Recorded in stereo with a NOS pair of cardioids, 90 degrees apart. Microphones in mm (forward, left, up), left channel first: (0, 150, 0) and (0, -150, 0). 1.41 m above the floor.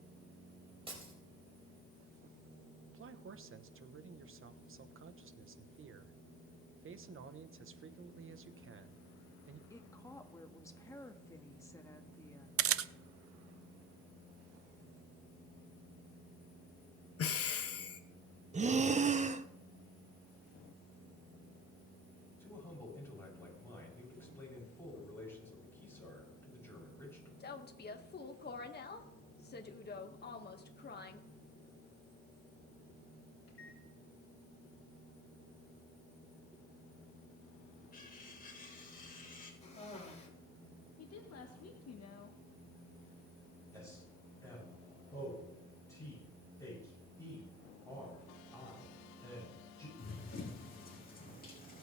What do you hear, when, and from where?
0.9 s breaking glass: 20° right, 4 m
2.9 s a man speaking: 45° right, 1.3 m
9.7 s a woman speaking: 10° left, 1.9 m
12.6 s a camera shutter: 50° right, 0.7 m
17.2 s breathing: 55° left, 1.3 m
18.5 s breathing: 25° right, 1.0 m
22.4 s a man speaking: 10° left, 8.5 m
27.4 s a woman speaking: 35° left, 2 m
33.5 s a microwave: 45° left, 5 m
37.9 s cutlery clinking: 30° left, 3.5 m
39.6 s a cough: 20° left, 6.5 m
41.0 s a woman speaking: 55° left, 1.7 m
43.7 s a man speaking: 10° left, 8.5 m
50.0 s running footsteps: 30° left, 5 m